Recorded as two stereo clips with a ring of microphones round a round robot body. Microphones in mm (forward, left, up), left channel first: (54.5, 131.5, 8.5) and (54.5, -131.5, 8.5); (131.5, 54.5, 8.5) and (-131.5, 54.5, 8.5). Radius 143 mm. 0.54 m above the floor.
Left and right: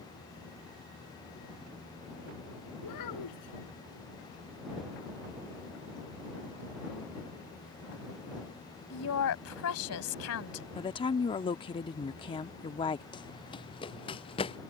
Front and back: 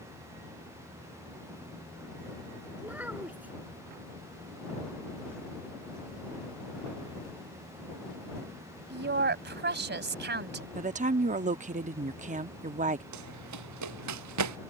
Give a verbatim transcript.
Your precious Count. By the time you are located in your camp, your wagon...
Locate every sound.
2.8 s a child speaking: 95° left
8.9 s a woman speaking: 130° left
10.8 s a woman speaking: 145° left
13.1 s running footsteps: 165° left